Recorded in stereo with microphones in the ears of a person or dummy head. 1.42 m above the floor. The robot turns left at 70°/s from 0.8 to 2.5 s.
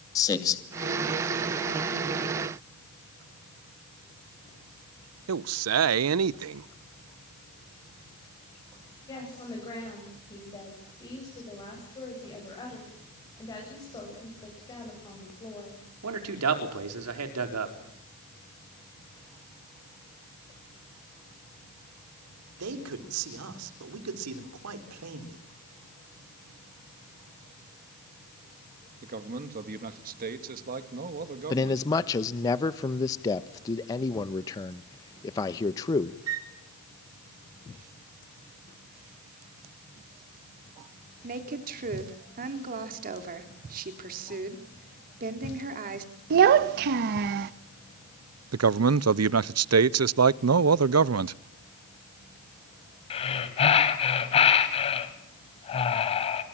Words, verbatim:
six. He'll say anything. Yes, on the ground, he said. These were the last words he ever uttered, and as he spoke, he slipped down upon the floor. One or two doubtful places I had dug up. They couldn't see us, but we could see them quite plainly. The government of the United States is like no other government. But inasmuch as never from this depth did anyone return, if I hear true. Naked truth, unglossed over, she pursued, bending her eyes. Yota. The government of the United States is like no other government.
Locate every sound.
0.1 s a man speaking: 20° left (ahead or behind), 2.5 m
5.3 s a man speaking: 75° right (ahead or behind), 0.8 m
9.1 s a woman speaking: 25° left (ahead or behind), 8 m
16.0 s a man speaking: 85° right, 4.5 m
22.6 s a man speaking: 75° right (ahead or behind), 4 m
29.0 s a man speaking: 50° right (ahead or behind), 2.5 m
31.5 s a man speaking: 20° left (ahead or behind), 0.9 m
36.3 s a flute: 80° right, 2.5 m
41.2 s a woman speaking: 50° right (ahead or behind), 3.5 m
46.3 s a child speaking: 40° right (ahead or behind), 0.9 m
48.5 s a man speaking: 70° right (ahead or behind), 0.8 m
53.1 s breathing: 30° left (ahead or behind), 2.5 m